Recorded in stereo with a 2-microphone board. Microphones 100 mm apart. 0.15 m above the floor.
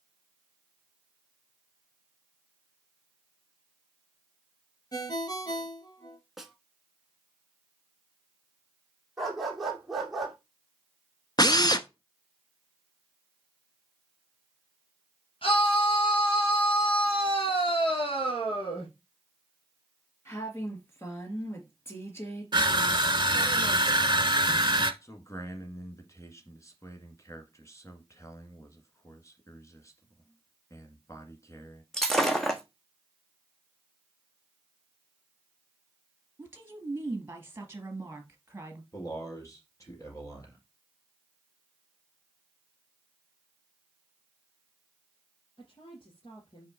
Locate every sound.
4.9 s a ringtone: 40° left (ahead or behind), 1.5 m
6.4 s a snare drum: 5° right (ahead or behind), 0.9 m
9.2 s a dog barking: centre (ahead or behind), 2.5 m
11.4 s a drill: 40° left (ahead or behind), 0.6 m
15.4 s a scream: 65° left (ahead or behind), 3.5 m
20.2 s a woman speaking: 25° left (ahead or behind), 3 m
22.5 s crushing: 45° right (ahead or behind), 0.8 m
25.0 s a man speaking: 30° left (ahead or behind), 1.9 m
31.9 s breaking glass: 5° left (ahead or behind), 1.2 m
36.4 s a woman speaking: 25° right (ahead or behind), 2.5 m
38.9 s a man speaking: 35° left (ahead or behind), 4 m
45.6 s a woman speaking: 60° left (ahead or behind), 3.5 m